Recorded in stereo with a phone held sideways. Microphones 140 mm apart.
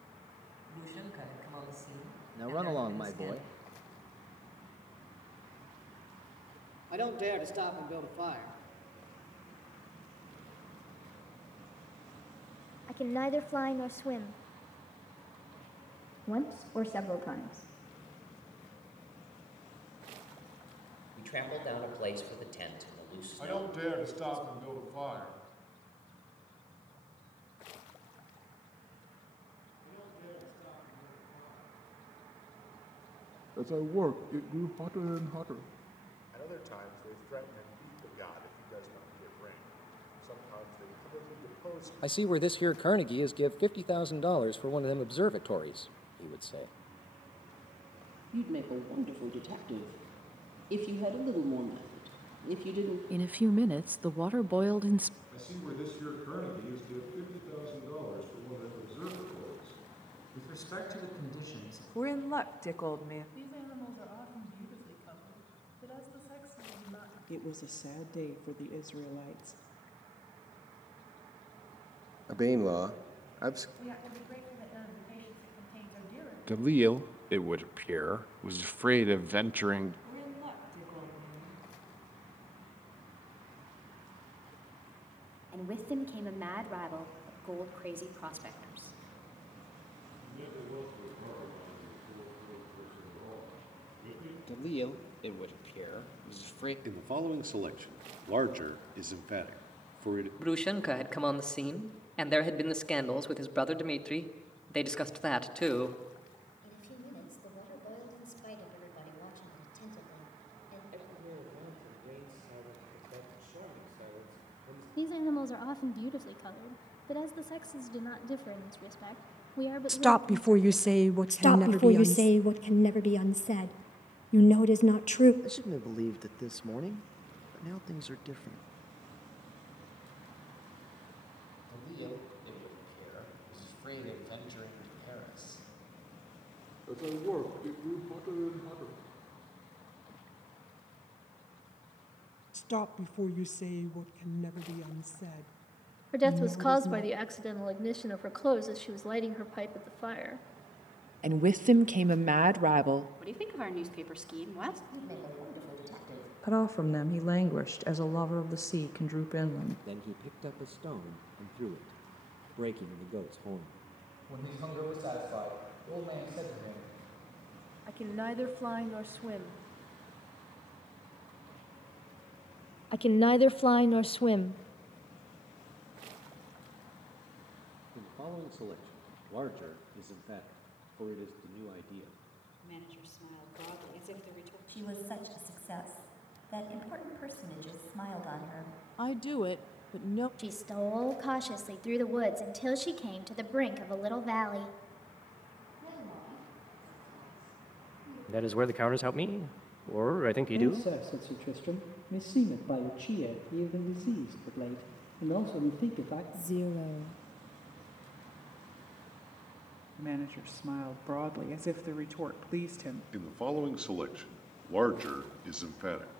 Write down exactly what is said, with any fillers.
Mushinka, come on the scene. Now run along, my boy. I don't dare to stop and build a fire. I can neither fly nor swim. Once or several times. We trampled down a place for the tent in the loose snow. I don't dare to stop and build a fire. As I worked, it grew hotter and hotter. At other times, they threaten and beat the god if he does not give rain. Sometimes they publicly depose him. I see where this here Carnegie is give fifty thousand dollars for one of them observatories, he would say. You'd make a wonderful detective if you had a little more method. If you didn't... In a few minutes, the water boiled in... I see where this here Carnegie is give fifty thousand dollars for one of them observatories. With respect to the conditions... We're in luck, Dick Oldmere. These animals are often beautifully coupled, but as the sexes do not... It was a sad day for the Israelites. Obeying law. Abs we have to be grateful that none of the patients it contains are dearer. Galil, it would appear, was afraid of venturing... We're in luck, Dick Oldmere. And with them came a mad rabble of gold-crazy prospectors. Galil, it would appear, was afraid... In the following selection, larger is emphatic, for it... Brushenka had come on the scene, and there had been the scandals with his brother Dmitri. They discussed that, too. In a few minutes, the water boiled in spite of everybody watching it attentively. And... These animals are often beautifully colored, but as the sexes do not differ in this respect, we are but... Stop before you say what can never be unsaid. Stop before you say what can never be unsaid. You know it is not true. I shouldn't have believed it this morning, but now things are different. Leo, it wouldn't care, was afraid of venturing to Paris. As I worked, it grew hotter and hotter. Stop before you say what can never be unsaid. Her death was caused by the accidental ignition of her clothes as she was lighting her pipe at the fire. And with them came a mad rabble. What do you think of our newspaper scheme, West? We'd make a wonderful detective. Cut off from them, he languished, as a lover of the sea can droop inland. Then he picked up a stone and threw it, breaking the goat's horn. When his hunger was satisfied, the old man said to him, I can neither fly nor swim. I can neither fly nor swim. In the following selection, larger is emphatic. For it is the new idea. The manager smiled broadly, as if the retort. She was such a success that important personages smiled on her. I do it, but no. She stole cautiously through the woods until she came to the brink of a little valley. That is where the counters help me, or I think you do. Sir, said Sir Tristram, meseemeth by your cheer ye have been diseased but late, and also methinketh I... Zero. The manager smiled broadly, as if the retort pleased him. In the following selection, larger is emphatic,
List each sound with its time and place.
0.7 s a man speaking: 20° right (ahead or behind), 6.5 m
2.4 s a man speaking: 30° right (ahead or behind), 1.0 m
6.9 s a man speaking: 70° right (ahead or behind), 3 m
12.9 s a woman speaking: 15° left (ahead or behind), 1.2 m
16.3 s a woman speaking: 15° left (ahead or behind), 1.7 m
21.2 s a man speaking: 80° left, 5 m
23.4 s a man speaking: centre (ahead or behind), 6.5 m
29.8 s a man speaking: 70° left (ahead or behind), 9 m
33.6 s a man speaking: 25° right (ahead or behind), 1.0 m
36.3 s a man speaking: 25° left (ahead or behind), 4 m
42.0 s a man speaking: 40° left (ahead or behind), 0.5 m
48.3 s a woman speaking: 65° right (ahead or behind), 2 m
53.1 s a woman speaking: 10° right (ahead or behind), 0.5 m
55.3 s a man speaking: 5° left (ahead or behind), 8.5 m
60.3 s a man speaking: 25° left (ahead or behind), 9 m
62.0 s a woman speaking: 20° left (ahead or behind), 1.4 m
63.4 s a woman speaking: 15° left (ahead or behind), 4.5 m
67.3 s a woman speaking: 65° left (ahead or behind), 1.5 m
72.3 s a man speaking: 25° right (ahead or behind), 1.1 m
73.8 s a woman speaking: 10° left (ahead or behind), 5.5 m
76.5 s a man speaking: 15° right (ahead or behind), 0.6 m
80.0 s a woman speaking: 45° right (ahead or behind), 6.5 m
85.5 s a woman speaking: 15° right (ahead or behind), 2 m
90.2 s a man speaking: 85° right, 8 m
94.5 s a man speaking: 45° left (ahead or behind), 1.5 m
96.8 s a man speaking: 75° right (ahead or behind), 1.5 m
100.4 s a man speaking: 5° left (ahead or behind), 1.8 m
106.6 s a woman speaking: 70° left (ahead or behind), 5.5 m
110.9 s a man speaking: 80° right, 3 m
115.0 s a woman speaking: 30° left (ahead or behind), 1.6 m
119.9 s a woman speaking: 5° right (ahead or behind), 0.6 m
121.3 s a woman speaking: 60° left (ahead or behind), 1.2 m
125.4 s a man speaking: 5° left (ahead or behind), 0.7 m
131.7 s a man speaking: 35° left (ahead or behind), 5.5 m
136.9 s a man speaking: centre (ahead or behind), 3 m
142.5 s a woman speaking: 60° left (ahead or behind), 0.8 m
146.1 s a woman speaking: 5° left (ahead or behind), 1.6 m
151.2 s a woman speaking: 70° right (ahead or behind), 0.8 m
153.2 s a woman speaking: 5° right (ahead or behind), 2.5 m
154.9 s a woman speaking: 25° right (ahead or behind), 5.5 m
156.4 s a woman speaking: 20° left (ahead or behind), 0.8 m
159.9 s a man speaking: 45° right (ahead or behind), 0.9 m
164.3 s a man speaking: 35° right (ahead or behind), 5 m
167.9 s a woman speaking: 15° right (ahead or behind), 1.7 m
172.9 s a woman speaking: 40° left (ahead or behind), 0.5 m
177.9 s a man speaking: 40° right (ahead or behind), 1.4 m
182.6 s a woman speaking: 55° left (ahead or behind), 4 m
184.7 s a woman speaking: 15° left (ahead or behind), 5 m
189.0 s a woman speaking: 40° left (ahead or behind), 0.6 m
190.4 s a woman speaking: centre (ahead or behind), 1.7 m
195.8 s a woman speaking: 45° right (ahead or behind), 7.5 m
198.3 s a man speaking: 10° left (ahead or behind), 0.7 m
200.6 s a man speaking: 65° left (ahead or behind), 1.8 m
206.3 s a woman speaking: 60° left (ahead or behind), 0.6 m
210.0 s a woman speaking: 20° right (ahead or behind), 1.2 m
213.1 s a man speaking: 5° right (ahead or behind), 1.8 m